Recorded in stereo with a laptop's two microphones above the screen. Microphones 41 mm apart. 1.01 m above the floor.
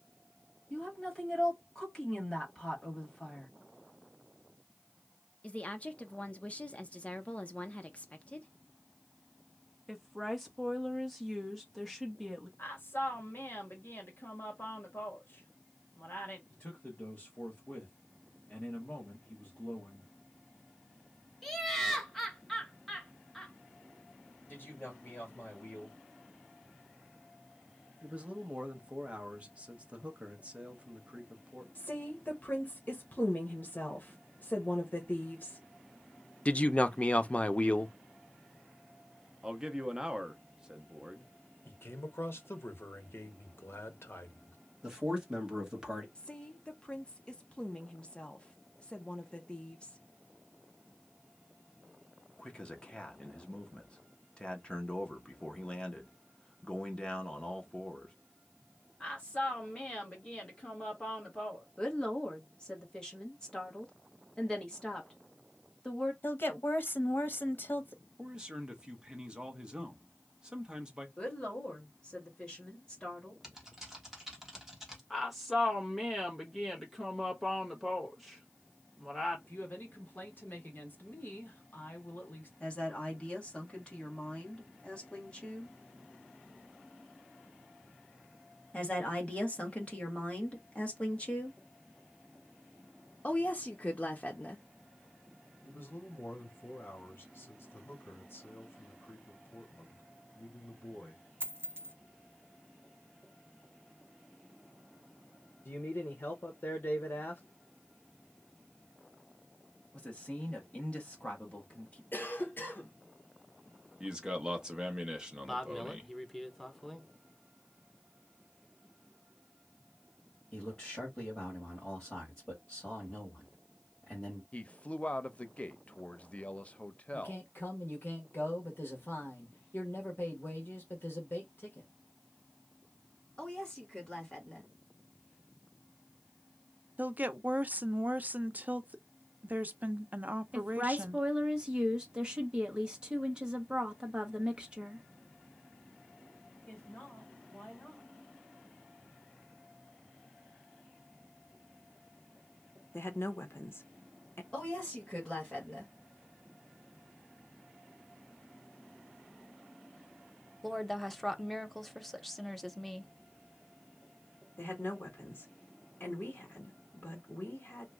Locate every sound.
0.7 s a woman speaking: 10° left (ahead or behind), 1.6 m
5.4 s a woman speaking: 30° left (ahead or behind), 0.6 m
9.9 s a woman speaking: centre (ahead or behind), 0.9 m
12.6 s a woman speaking: 60° left (ahead or behind), 1.5 m
16.5 s a man speaking: 30° left (ahead or behind), 1.1 m
21.4 s laughter: 5° left (ahead or behind), 0.9 m
24.5 s a man speaking: 45° left (ahead or behind), 1.9 m
28.0 s a man speaking: 30° right (ahead or behind), 0.7 m
31.8 s a woman speaking: 45° left (ahead or behind), 1.0 m
36.5 s a man speaking: 30° left (ahead or behind), 0.5 m
39.4 s a man speaking: 20° right (ahead or behind), 0.5 m
41.6 s a man speaking: 70° left (ahead or behind), 1.0 m
44.8 s a man speaking: 20° right (ahead or behind), 1.2 m
46.1 s a woman speaking: 20° left (ahead or behind), 0.7 m
52.4 s a man speaking: 20° left (ahead or behind), 0.8 m
59.0 s a woman speaking: 25° left (ahead or behind), 1.5 m
61.8 s a woman speaking: 15° left (ahead or behind), 1.1 m
66.2 s a woman speaking: 60° left (ahead or behind), 0.8 m
68.2 s a man speaking: 20° right (ahead or behind), 0.8 m
71.2 s a woman speaking: 25° left (ahead or behind), 1.8 m
73.4 s typing on a keyboard: 10° right (ahead or behind), 1.0 m
75.1 s a woman speaking: 5° right (ahead or behind), 1.2 m
79.5 s a woman speaking: 50° left (ahead or behind), 1.4 m
82.6 s a woman speaking: 25° left (ahead or behind), 1.3 m
88.7 s a woman speaking: 30° left (ahead or behind), 1.1 m
93.2 s a woman speaking: 35° left (ahead or behind), 0.7 m
95.6 s a man speaking: 65° left (ahead or behind), 1.9 m
101.4 s a dropped coin: 60° right (ahead or behind), 1.3 m
105.7 s a man speaking: 65° left (ahead or behind), 0.7 m
109.9 s a man speaking: 30° left (ahead or behind), 1.1 m
112.1 s a cough: 50° left (ahead or behind), 0.9 m
114.0 s a man speaking: 20° right (ahead or behind), 0.7 m
115.5 s a man speaking: 5° left (ahead or behind), 0.9 m
120.5 s a man speaking: 20° left (ahead or behind), 1.8 m
124.5 s a man speaking: 35° left (ahead or behind), 0.6 m
127.1 s a man speaking: 55° left (ahead or behind), 1.4 m
133.4 s a woman speaking: 20° left (ahead or behind), 2 m
137.0 s a woman speaking: 45° right (ahead or behind), 0.5 m
140.5 s a woman speaking: 25° right (ahead or behind), 0.7 m
146.7 s a woman speaking: 30° left (ahead or behind), 2 m
152.9 s a woman speaking: 75° left (ahead or behind), 0.7 m
154.5 s a woman speaking: 15° left (ahead or behind), 1.6 m
160.6 s a woman speaking: 5° left (ahead or behind), 0.8 m
164.6 s a woman speaking: 50° left (ahead or behind), 1.7 m